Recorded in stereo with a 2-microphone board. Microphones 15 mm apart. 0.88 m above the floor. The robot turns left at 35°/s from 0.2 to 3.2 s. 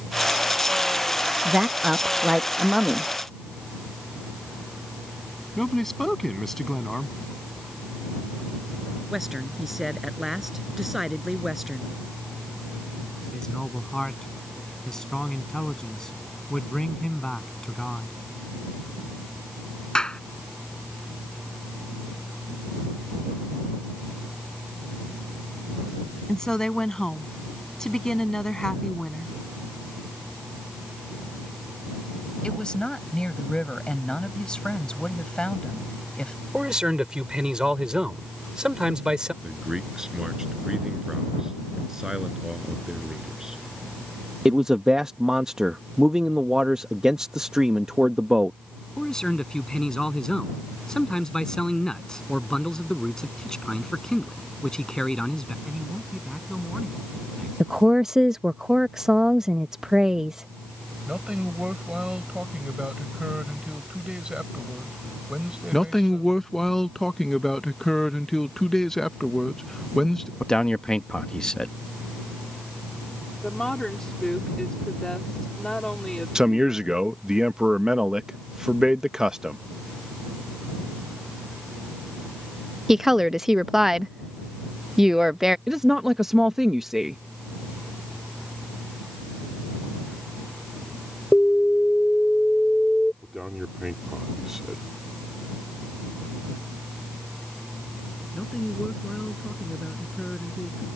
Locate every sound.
1.4 s a woman speaking: 115° right; by 3.1 s 175° right
5.6 s a man speaking: 20° left (ahead or behind)
9.1 s a man speaking: 15° right (ahead or behind)
13.3 s a man speaking: 35° left (ahead or behind)
19.9 s a clap: 60° left (ahead or behind)
26.3 s a woman speaking: 40° left (ahead or behind)
32.4 s a woman speaking: 70° left (ahead or behind)
36.5 s a man speaking: 55° right (ahead or behind)
39.4 s a man speaking: 40° right (ahead or behind)
44.5 s a man speaking: 45° right (ahead or behind)
49.0 s a man speaking: 40° left (ahead or behind)
55.6 s a man speaking: centre (ahead or behind)
57.6 s a woman speaking: 40° right (ahead or behind)
61.1 s a man speaking: 70° right (ahead or behind)
65.7 s a man speaking: 20° left (ahead or behind)
70.4 s a man speaking: 55° left (ahead or behind)
73.4 s a woman speaking: 45° left (ahead or behind)
76.3 s a man speaking: 45° right (ahead or behind)
82.9 s a woman speaking: 25° right (ahead or behind)
85.7 s a woman speaking: 25° right (ahead or behind)
91.3 s an alarm: 65° left (ahead or behind)
93.2 s a man speaking: 30° right (ahead or behind)
98.3 s a man speaking: 50° left (ahead or behind)